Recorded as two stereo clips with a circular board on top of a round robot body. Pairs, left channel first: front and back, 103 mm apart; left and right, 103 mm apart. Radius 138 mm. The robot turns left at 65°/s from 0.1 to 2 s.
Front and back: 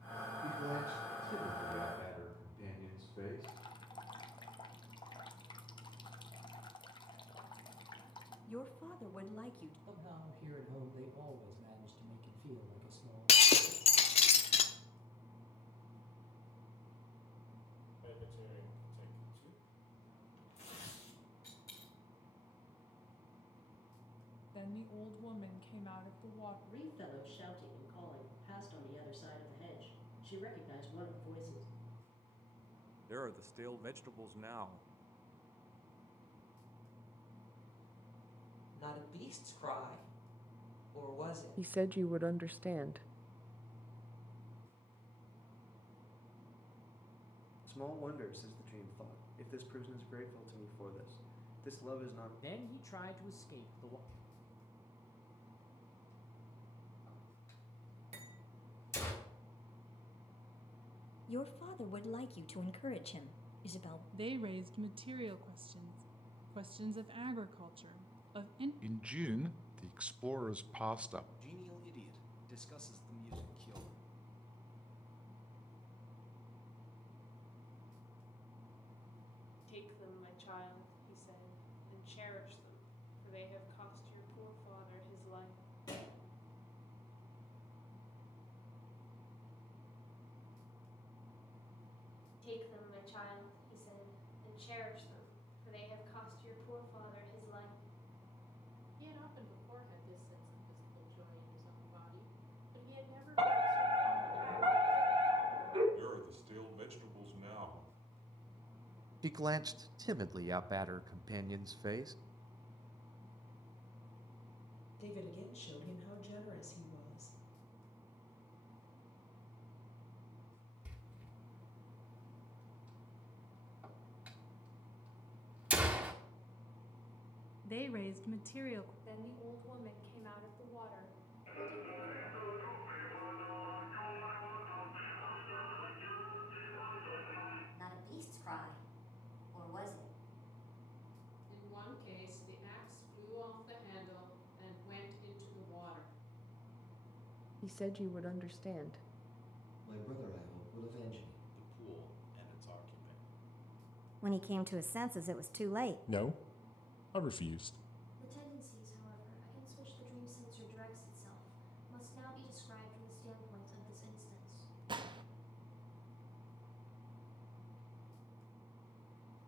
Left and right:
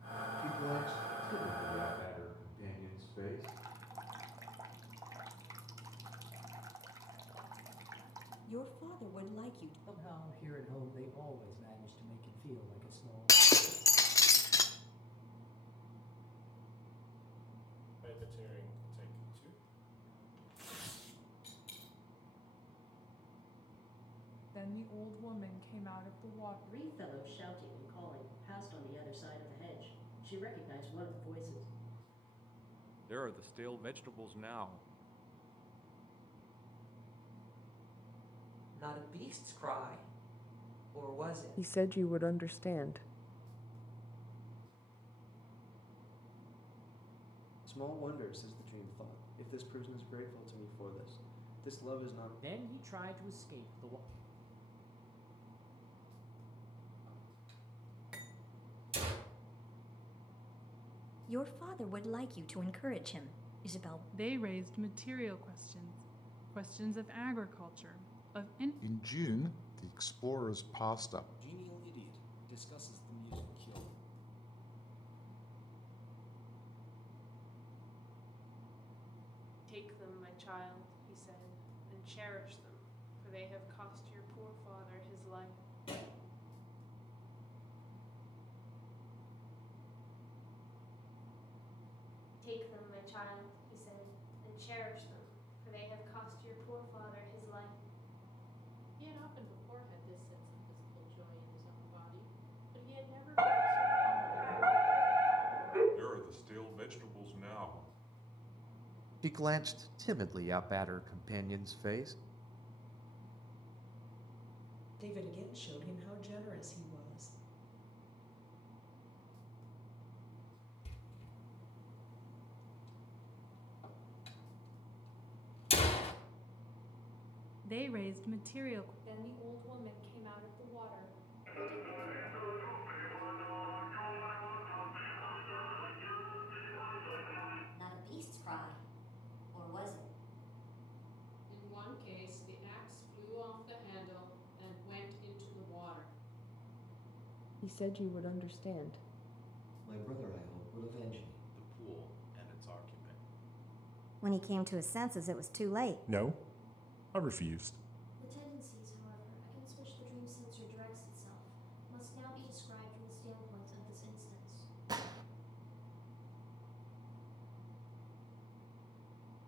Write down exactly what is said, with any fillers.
He glanced timidly at her companion's face. Your father wouldn't like you. Somehow, here at home, they always manage to make him feel like a small... Vegetarian, take two. Then the old woman came out of the water. Three fellows shouting and calling passed on the other side of the hedge. She recognized one of the voices. There are the stale vegetables now. Not a beast's cry. Or was it? He said you would understand. Small wonder, says the dream thought, if this person is grateful to me for this. This love is not... Then he tried to escape the wall. Your father would like you to encourage him, Isabel. They raised material questions, questions of agriculture, of... In, in June, the explorers passed up. Genial idiot discusses the musical cure. Take them, my child, he said, and cherish them, for they have cost your poor father his life. Take them, my child, he said, and cherish them, for they have cost your poor father his life. He had often before had this sense of physical joy in his own body, but he had never felt so fond. There are the stale vegetables now. She glanced timidly up at her companion's face. David again showed him how generous he was. They raised material. Then the old woman came out of the water. Not a beast's cry. Or was it? In one case, the axe flew off the handle and went into the water. He said you would understand. My brother, I hope, will avenge me. The pool and its occupant. When he came to his senses, it was too late. No, I refused. The tendencies, however, against which the dream sensor directs itself must now be described from the standpoint of this instance.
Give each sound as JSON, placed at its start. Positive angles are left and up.
{"t": 0.4, "sound": "a man speaking", "azimuth_deg": 145, "distance_m": 3.5}
{"t": 3.4, "sound": "dripping", "azimuth_deg": -35, "distance_m": 1.2}
{"t": 8.5, "sound": "a woman speaking", "azimuth_deg": 75, "distance_m": 1.5}
{"t": 9.9, "sound": "a man speaking", "azimuth_deg": 165, "distance_m": 2.0}
{"t": 13.3, "sound": "breaking glass", "azimuth_deg": 30, "distance_m": 0.5}
{"t": 18.0, "sound": "tearing paper", "azimuth_deg": 0, "distance_m": 3.5}
{"t": 21.4, "sound": "a dropped coin", "azimuth_deg": 60, "distance_m": 3.0}
{"t": 24.5, "sound": "a woman speaking", "azimuth_deg": 35, "distance_m": 1.5}
{"t": 26.7, "sound": "a woman speaking", "azimuth_deg": 25, "distance_m": 9.5}
{"t": 33.1, "sound": "a man speaking", "azimuth_deg": -150, "distance_m": 0.7}
{"t": 38.8, "sound": "a woman speaking", "azimuth_deg": -20, "distance_m": 3.5}
{"t": 41.6, "sound": "a woman speaking", "azimuth_deg": 125, "distance_m": 0.5}
{"t": 47.7, "sound": "a man speaking", "azimuth_deg": 70, "distance_m": 2.0}
{"t": 52.4, "sound": "a man speaking", "azimuth_deg": -45, "distance_m": 0.9}
{"t": 54.1, "sound": "a door slam", "azimuth_deg": -65, "distance_m": 2.5}
{"t": 58.1, "sound": "cutlery clinking", "azimuth_deg": -175, "distance_m": 1.7}
{"t": 61.3, "sound": "a woman speaking", "azimuth_deg": 5, "distance_m": 1.1}
{"t": 64.1, "sound": "a woman speaking", "azimuth_deg": -170, "distance_m": 0.9}
{"t": 68.8, "sound": "a man speaking", "azimuth_deg": 105, "distance_m": 0.8}
{"t": 71.4, "sound": "a man speaking", "azimuth_deg": 80, "distance_m": 1.7}
{"t": 73.3, "sound": "a squeak", "azimuth_deg": 130, "distance_m": 1.6}
{"t": 79.7, "sound": "a woman speaking", "azimuth_deg": -5, "distance_m": 2.0}
{"t": 85.9, "sound": "a thud", "azimuth_deg": 50, "distance_m": 6.5}
{"t": 92.4, "sound": "a woman speaking", "azimuth_deg": 30, "distance_m": 8.0}
{"t": 99.0, "sound": "a woman speaking", "azimuth_deg": -130, "distance_m": 3.5}
{"t": 103.4, "sound": "a fire alarm", "azimuth_deg": -150, "distance_m": 5.5}
{"t": 105.9, "sound": "a man speaking", "azimuth_deg": -170, "distance_m": 3.0}
{"t": 109.2, "sound": "a man speaking", "azimuth_deg": -135, "distance_m": 0.7}
{"t": 115.0, "sound": "a woman speaking", "azimuth_deg": 0, "distance_m": 3.5}
{"t": 120.8, "sound": "a door slam", "azimuth_deg": 105, "distance_m": 1.8}
{"t": 127.7, "sound": "a woman speaking", "azimuth_deg": -40, "distance_m": 1.1}
{"t": 129.1, "sound": "a woman speaking", "azimuth_deg": -65, "distance_m": 3.5}
{"t": 131.5, "sound": "singing", "azimuth_deg": 10, "distance_m": 7.0}
{"t": 137.7, "sound": "a woman speaking", "azimuth_deg": 55, "distance_m": 7.0}
{"t": 141.5, "sound": "a woman speaking", "azimuth_deg": 55, "distance_m": 9.0}
{"t": 147.6, "sound": "a woman speaking", "azimuth_deg": 90, "distance_m": 0.7}
{"t": 149.8, "sound": "a man speaking", "azimuth_deg": 15, "distance_m": 6.5}
{"t": 151.5, "sound": "a man speaking", "azimuth_deg": 15, "distance_m": 2.5}
{"t": 154.2, "sound": "a woman speaking", "azimuth_deg": -130, "distance_m": 0.7}
{"t": 156.1, "sound": "a man speaking", "azimuth_deg": -25, "distance_m": 0.7}
{"t": 158.2, "sound": "a woman speaking", "azimuth_deg": -80, "distance_m": 5.5}
{"t": 164.9, "sound": "a gunshot", "azimuth_deg": -140, "distance_m": 0.9}